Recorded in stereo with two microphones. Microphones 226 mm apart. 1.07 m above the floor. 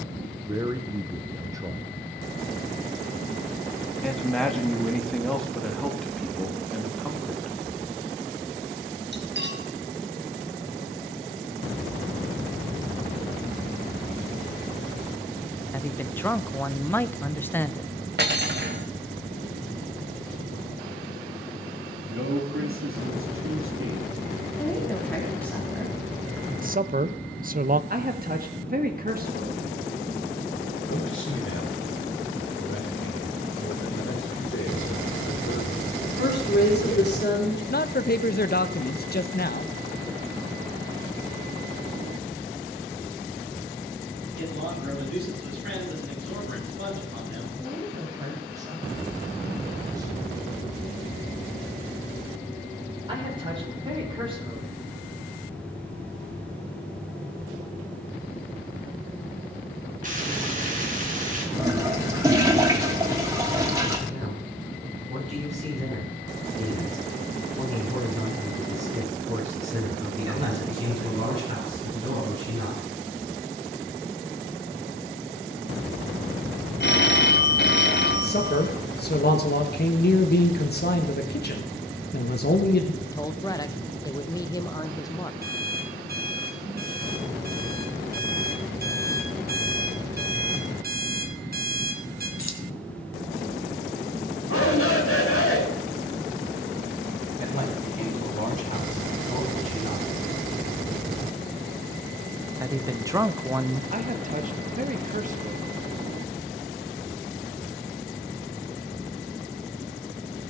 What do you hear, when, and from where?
0.4 s a man speaking: 15° right (ahead or behind), 0.7 m
4.0 s a man speaking: centre (ahead or behind), 1.7 m
9.1 s cutlery clinking: 55° right (ahead or behind), 1.2 m
15.7 s a man speaking: 10° left (ahead or behind), 0.5 m
18.2 s cutlery clinking: 50° right (ahead or behind), 1.2 m
22.1 s a man speaking: 75° right (ahead or behind), 3 m
24.6 s a woman speaking: 5° left (ahead or behind), 3 m
26.5 s a man speaking: 40° right (ahead or behind), 0.5 m
27.9 s a man speaking: 45° right (ahead or behind), 1.7 m
30.9 s a man speaking: 65° left (ahead or behind), 3.5 m
36.0 s a woman speaking: 50° left (ahead or behind), 4 m
37.7 s a man speaking: 45° left (ahead or behind), 0.7 m
44.4 s a man speaking: 50° right (ahead or behind), 8 m
47.6 s a woman speaking: 15° right (ahead or behind), 3 m
53.1 s a man speaking: 20° right (ahead or behind), 5 m
60.0 s frying: 40° right (ahead or behind), 3 m
61.5 s a toilet flushing: 15° right (ahead or behind), 1.9 m
64.1 s a man speaking: 30° right (ahead or behind), 4.5 m
70.2 s a man speaking: 25° right (ahead or behind), 8.5 m
76.8 s a phone ringing: 50° left (ahead or behind), 0.8 m
78.1 s a man speaking: 50° left (ahead or behind), 1.3 m
83.0 s a man speaking: 15° left (ahead or behind), 0.7 m
85.4 s an alarm clock: 45° right (ahead or behind), 1.8 m
92.4 s keys jangling: 75° left (ahead or behind), 1.3 m
94.5 s a shout: 85° left, 2.5 m
97.4 s a man speaking: 35° left (ahead or behind), 4 m
102.6 s a man speaking: 15° right (ahead or behind), 0.6 m
103.9 s a man speaking: 35° right (ahead or behind), 0.9 m